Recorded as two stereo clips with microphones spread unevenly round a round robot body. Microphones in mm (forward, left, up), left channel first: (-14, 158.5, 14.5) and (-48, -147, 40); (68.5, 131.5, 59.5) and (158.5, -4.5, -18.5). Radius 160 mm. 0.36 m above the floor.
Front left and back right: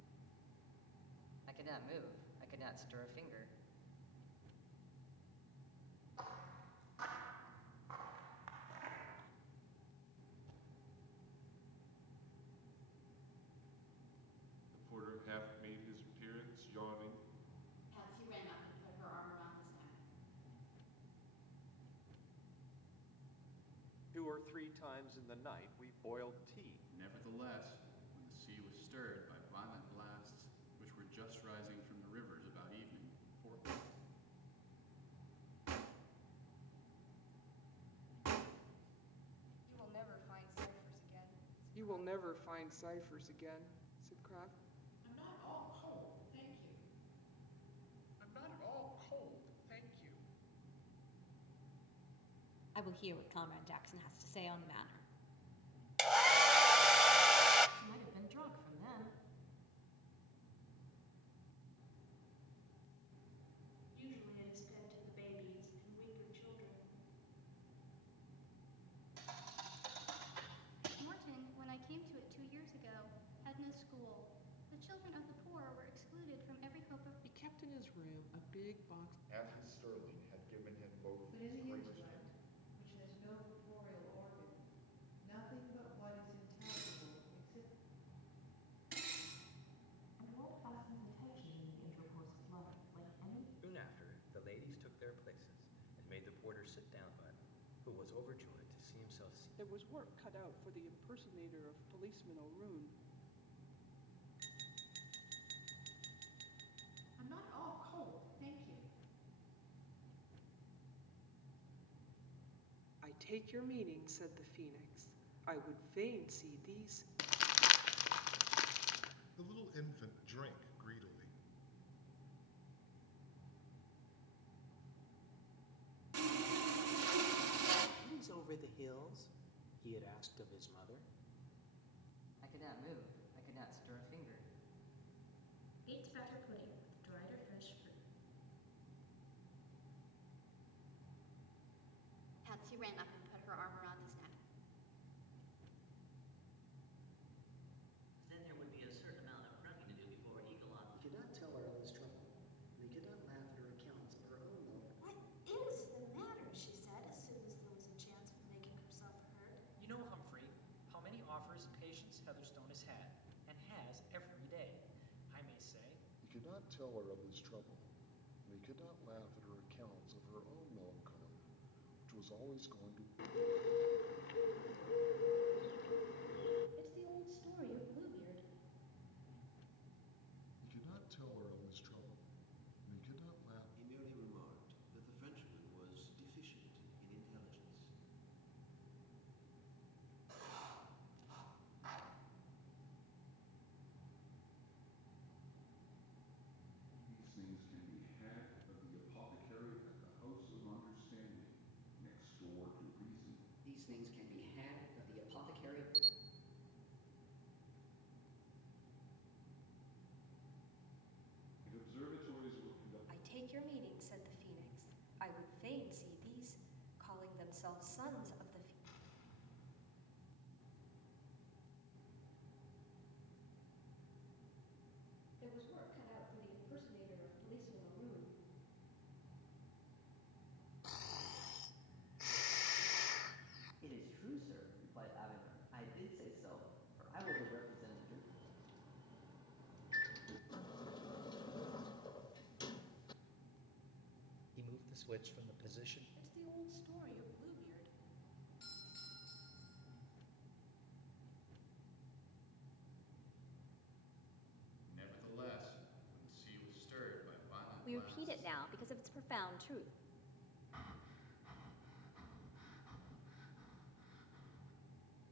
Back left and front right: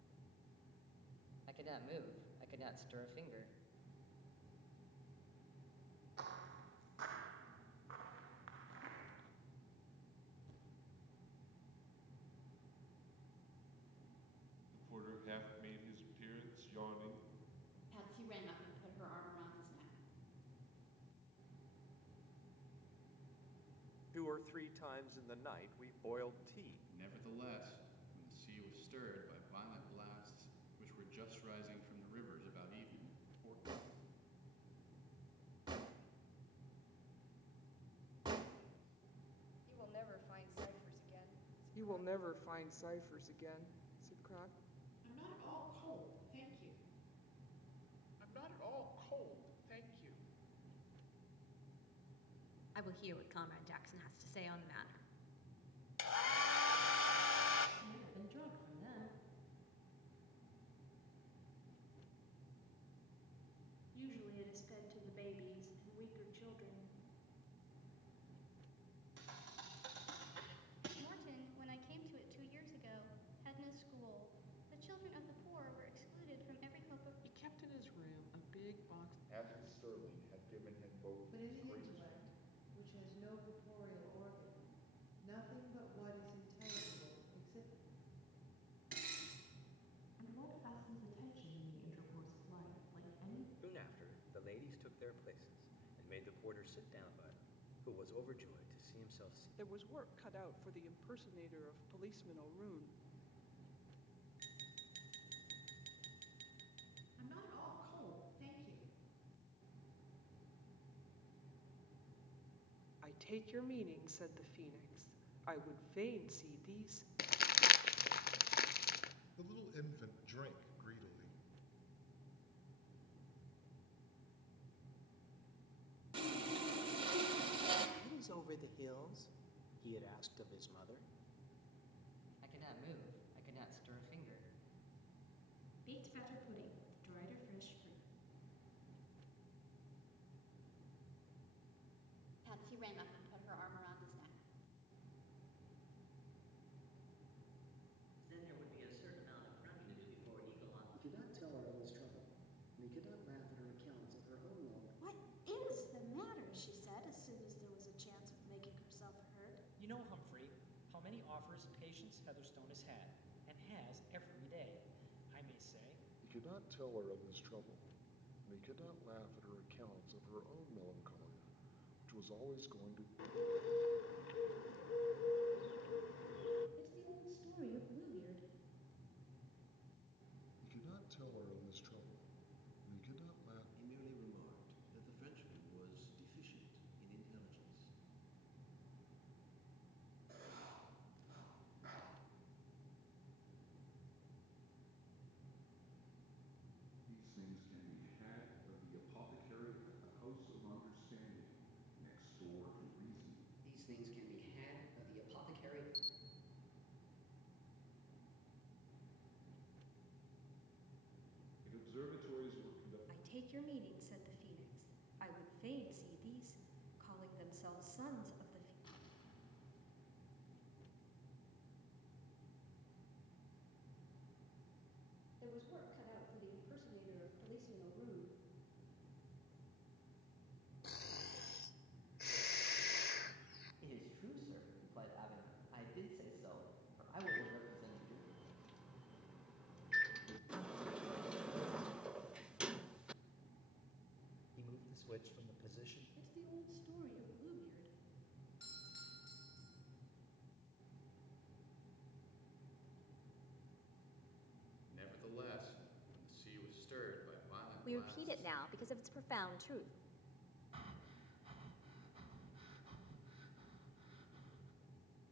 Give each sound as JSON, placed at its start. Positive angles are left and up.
{"t": 1.5, "sound": "a man speaking", "azimuth_deg": -55, "distance_m": 1.7}
{"t": 6.2, "sound": "footsteps", "azimuth_deg": -20, "distance_m": 0.9}
{"t": 10.5, "sound": "a thud", "azimuth_deg": -85, "distance_m": 4.0}
{"t": 14.7, "sound": "a man speaking", "azimuth_deg": -50, "distance_m": 2.0}
{"t": 17.9, "sound": "a woman speaking", "azimuth_deg": 35, "distance_m": 9.5}
{"t": 24.1, "sound": "a man speaking", "azimuth_deg": 15, "distance_m": 0.9}
{"t": 26.9, "sound": "a man speaking", "azimuth_deg": -45, "distance_m": 2.5}
{"t": 33.6, "sound": "knocking", "azimuth_deg": -70, "distance_m": 0.8}
{"t": 39.7, "sound": "a woman speaking", "azimuth_deg": 65, "distance_m": 3.0}
{"t": 41.8, "sound": "a woman speaking", "azimuth_deg": 5, "distance_m": 0.9}
{"t": 45.0, "sound": "a woman speaking", "azimuth_deg": 70, "distance_m": 8.5}
{"t": 48.2, "sound": "a woman speaking", "azimuth_deg": 80, "distance_m": 1.7}
{"t": 52.8, "sound": "a woman speaking", "azimuth_deg": 135, "distance_m": 0.9}
{"t": 56.0, "sound": "a hair dryer", "azimuth_deg": 175, "distance_m": 0.5}
{"t": 57.8, "sound": "a woman speaking", "azimuth_deg": -105, "distance_m": 3.5}
{"t": 63.9, "sound": "a woman speaking", "azimuth_deg": 45, "distance_m": 6.0}
{"t": 69.2, "sound": "a thud", "azimuth_deg": -70, "distance_m": 4.0}
{"t": 71.0, "sound": "a woman speaking", "azimuth_deg": -45, "distance_m": 2.5}
{"t": 77.2, "sound": "a woman speaking", "azimuth_deg": 120, "distance_m": 1.1}
{"t": 79.3, "sound": "a man speaking", "azimuth_deg": -105, "distance_m": 1.8}
{"t": 81.3, "sound": "a woman speaking", "azimuth_deg": 5, "distance_m": 8.0}
{"t": 86.6, "sound": "dishes clattering", "azimuth_deg": -30, "distance_m": 4.5}
{"t": 90.2, "sound": "a woman speaking", "azimuth_deg": 70, "distance_m": 4.0}
{"t": 93.6, "sound": "a man speaking", "azimuth_deg": 80, "distance_m": 1.3}
{"t": 99.6, "sound": "a woman speaking", "azimuth_deg": -35, "distance_m": 1.0}
{"t": 104.4, "sound": "tapping", "azimuth_deg": -55, "distance_m": 1.2}
{"t": 107.2, "sound": "a woman speaking", "azimuth_deg": -50, "distance_m": 3.5}
{"t": 113.0, "sound": "a woman speaking", "azimuth_deg": -60, "distance_m": 1.2}
{"t": 117.2, "sound": "crumpling", "azimuth_deg": 75, "distance_m": 0.5}
{"t": 119.4, "sound": "a man speaking", "azimuth_deg": 100, "distance_m": 1.6}
{"t": 126.1, "sound": "sawing", "azimuth_deg": -60, "distance_m": 1.4}
{"t": 128.0, "sound": "a man speaking", "azimuth_deg": 30, "distance_m": 1.1}
{"t": 132.4, "sound": "a man speaking", "azimuth_deg": -15, "distance_m": 3.0}
{"t": 135.9, "sound": "a woman speaking", "azimuth_deg": 70, "distance_m": 6.0}
{"t": 142.4, "sound": "a woman speaking", "azimuth_deg": -85, "distance_m": 2.0}
{"t": 148.2, "sound": "a man speaking", "azimuth_deg": -75, "distance_m": 5.5}
{"t": 150.9, "sound": "a man speaking", "azimuth_deg": -70, "distance_m": 5.5}
{"t": 155.0, "sound": "a woman speaking", "azimuth_deg": 50, "distance_m": 3.5}
{"t": 159.8, "sound": "a man speaking", "azimuth_deg": -55, "distance_m": 2.0}
{"t": 166.2, "sound": "a man speaking", "azimuth_deg": -5, "distance_m": 1.5}
{"t": 173.2, "sound": "a bird", "azimuth_deg": 125, "distance_m": 0.8}
{"t": 176.8, "sound": "a woman speaking", "azimuth_deg": -70, "distance_m": 2.0}
{"t": 180.6, "sound": "a man speaking", "azimuth_deg": 85, "distance_m": 2.0}
{"t": 183.8, "sound": "a man speaking", "azimuth_deg": -55, "distance_m": 4.0}
{"t": 190.3, "sound": "writing", "azimuth_deg": -85, "distance_m": 3.0}
{"t": 197.1, "sound": "a man speaking", "azimuth_deg": 5, "distance_m": 5.0}
{"t": 203.7, "sound": "a man speaking", "azimuth_deg": -25, "distance_m": 8.0}
{"t": 205.9, "sound": "a camera shutter", "azimuth_deg": -75, "distance_m": 0.6}
{"t": 211.7, "sound": "a man speaking", "azimuth_deg": 5, "distance_m": 4.0}
{"t": 213.1, "sound": "a woman speaking", "azimuth_deg": -70, "distance_m": 2.5}
{"t": 218.8, "sound": "an explosion", "azimuth_deg": 55, "distance_m": 2.5}
{"t": 225.4, "sound": "a woman speaking", "azimuth_deg": 10, "distance_m": 8.0}
{"t": 230.8, "sound": "snoring", "azimuth_deg": 80, "distance_m": 0.9}
{"t": 233.8, "sound": "a man speaking", "azimuth_deg": -10, "distance_m": 2.5}
{"t": 237.2, "sound": "a microwave", "azimuth_deg": -20, "distance_m": 1.0}
{"t": 240.5, "sound": "a sliding door", "azimuth_deg": 10, "distance_m": 0.5}
{"t": 244.6, "sound": "a man speaking", "azimuth_deg": -130, "distance_m": 1.0}
{"t": 246.2, "sound": "a woman speaking", "azimuth_deg": -80, "distance_m": 3.0}
{"t": 248.6, "sound": "a doorbell", "azimuth_deg": 5, "distance_m": 7.0}
{"t": 254.9, "sound": "a man speaking", "azimuth_deg": 60, "distance_m": 5.0}
{"t": 257.9, "sound": "a woman speaking", "azimuth_deg": 15, "distance_m": 1.0}
{"t": 260.7, "sound": "breathing", "azimuth_deg": -10, "distance_m": 2.0}